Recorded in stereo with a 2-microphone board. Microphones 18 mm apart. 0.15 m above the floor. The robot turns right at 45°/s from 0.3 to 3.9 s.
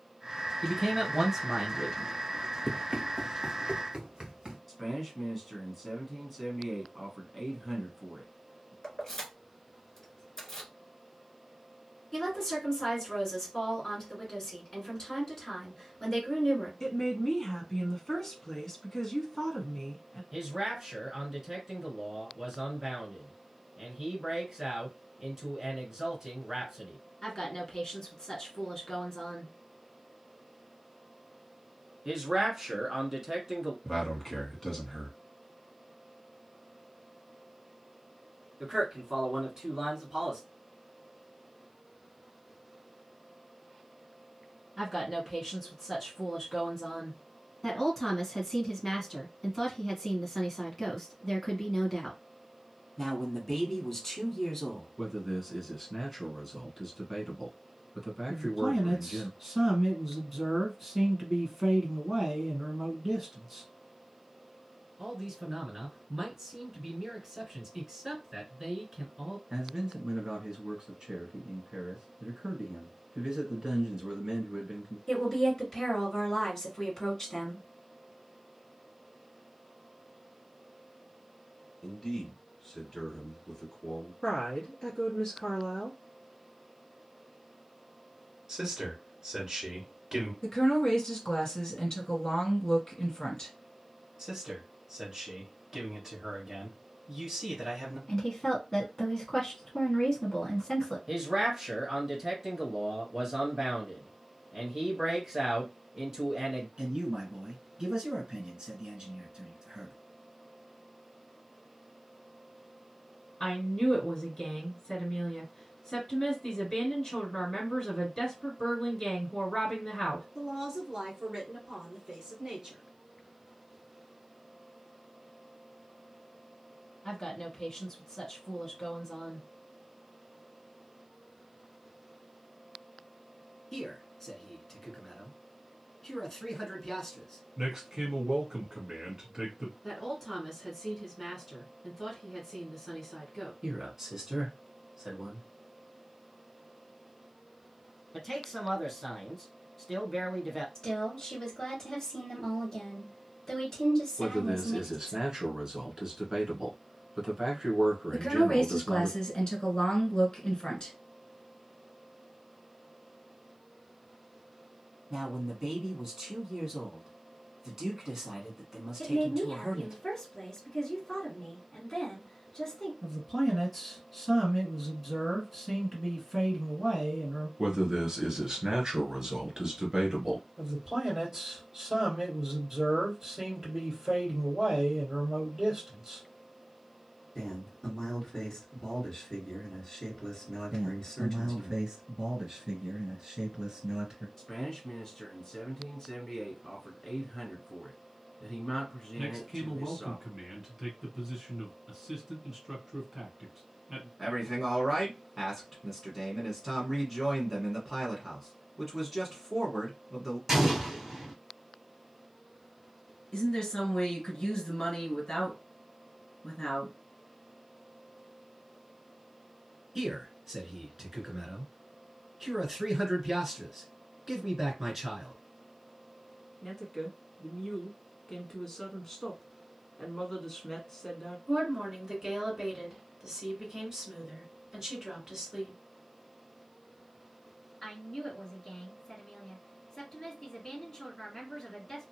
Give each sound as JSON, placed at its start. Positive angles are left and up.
{"t": 0.6, "sound": "a man speaking", "azimuth_deg": 180, "distance_m": 1.8}
{"t": 2.7, "sound": "running footsteps", "side_deg": -20, "distance_m": 0.7}
{"t": 4.7, "sound": "a man speaking", "side_deg": 0, "distance_m": 1.1}
{"t": 8.8, "sound": "keys jangling", "side_deg": 20, "distance_m": 1.6}
{"t": 12.1, "sound": "a woman speaking", "side_deg": 25, "distance_m": 2.0}
{"t": 16.8, "sound": "a woman speaking", "side_deg": 20, "distance_m": 1.0}
{"t": 20.3, "sound": "a man speaking", "side_deg": -20, "distance_m": 2.5}
{"t": 27.2, "sound": "a woman speaking", "side_deg": 30, "distance_m": 1.4}
{"t": 32.0, "sound": "a man speaking", "side_deg": -25, "distance_m": 1.2}
{"t": 33.8, "sound": "a man speaking", "side_deg": 15, "distance_m": 1.5}
{"t": 38.6, "sound": "a man speaking", "side_deg": -40, "distance_m": 1.9}
{"t": 44.8, "sound": "a woman speaking", "side_deg": -10, "distance_m": 1.3}
{"t": 47.6, "sound": "a woman speaking", "side_deg": 0, "distance_m": 1.2}
{"t": 53.0, "sound": "a man speaking", "side_deg": 15, "distance_m": 1.3}
{"t": 55.0, "sound": "a man speaking", "side_deg": 0, "distance_m": 1.1}
{"t": 58.3, "sound": "a man speaking", "side_deg": -5, "distance_m": 1.2}
{"t": 65.0, "sound": "a man speaking", "side_deg": -25, "distance_m": 2.5}
{"t": 69.5, "sound": "a man speaking", "side_deg": -40, "distance_m": 1.5}
{"t": 75.1, "sound": "a woman speaking", "side_deg": 25, "distance_m": 1.6}
{"t": 81.8, "sound": "a man speaking", "side_deg": 10, "distance_m": 1.7}
{"t": 84.2, "sound": "a woman speaking", "side_deg": 25, "distance_m": 1.3}
{"t": 88.5, "sound": "a man speaking", "side_deg": -30, "distance_m": 1.7}
{"t": 90.4, "sound": "a woman speaking", "side_deg": 40, "distance_m": 2.0}
{"t": 94.2, "sound": "a man speaking", "side_deg": -30, "distance_m": 1.7}
{"t": 98.1, "sound": "a woman speaking", "side_deg": 20, "distance_m": 1.1}
{"t": 101.1, "sound": "a man speaking", "side_deg": -20, "distance_m": 2.0}
{"t": 106.8, "sound": "a man speaking", "side_deg": -45, "distance_m": 1.6}
{"t": 113.4, "sound": "a woman speaking", "side_deg": 35, "distance_m": 2.0}
{"t": 120.3, "sound": "a woman speaking", "side_deg": -30, "distance_m": 1.5}
{"t": 127.0, "sound": "a woman speaking", "side_deg": 20, "distance_m": 1.1}
{"t": 133.7, "sound": "a man speaking", "side_deg": 15, "distance_m": 1.4}
{"t": 137.6, "sound": "a man speaking", "side_deg": -25, "distance_m": 1.1}
{"t": 139.8, "sound": "a woman speaking", "side_deg": 10, "distance_m": 1.5}
{"t": 143.6, "sound": "a man speaking", "side_deg": -30, "distance_m": 1.4}
{"t": 148.1, "sound": "a man speaking", "side_deg": 10, "distance_m": 1.0}
{"t": 150.8, "sound": "a woman speaking", "side_deg": 20, "distance_m": 1.6}
{"t": 154.2, "sound": "a man speaking", "side_deg": -35, "distance_m": 1.3}
{"t": 158.1, "sound": "a woman speaking", "side_deg": 45, "distance_m": 1.5}
{"t": 165.1, "sound": "a man speaking", "side_deg": -30, "distance_m": 1.3}
{"t": 169.0, "sound": "a woman speaking", "side_deg": 25, "distance_m": 1.4}
{"t": 173.0, "sound": "a man speaking", "side_deg": 0, "distance_m": 1.6}
{"t": 177.6, "sound": "a man speaking", "side_deg": -35, "distance_m": 1.7}
{"t": 180.6, "sound": "a man speaking", "side_deg": -15, "distance_m": 2.0}
{"t": 187.3, "sound": "a man speaking", "side_deg": 25, "distance_m": 1.6}
{"t": 190.7, "sound": "a man speaking", "side_deg": -20, "distance_m": 2.0}
{"t": 194.4, "sound": "a man speaking", "side_deg": 30, "distance_m": 2.0}
{"t": 199.2, "sound": "a man speaking", "side_deg": -15, "distance_m": 1.0}
{"t": 204.2, "sound": "a man speaking", "side_deg": -5, "distance_m": 1.2}
{"t": 210.5, "sound": "an explosion", "side_deg": -20, "distance_m": 1.7}
{"t": 213.3, "sound": "a woman speaking", "side_deg": 45, "distance_m": 1.7}
{"t": 219.9, "sound": "a man speaking", "side_deg": -25, "distance_m": 2.5}
{"t": 226.6, "sound": "a woman speaking", "side_deg": 20, "distance_m": 1.1}
{"t": 231.5, "sound": "a woman speaking", "side_deg": -25, "distance_m": 1.9}
{"t": 237.8, "sound": "a woman speaking", "side_deg": 15, "distance_m": 2.0}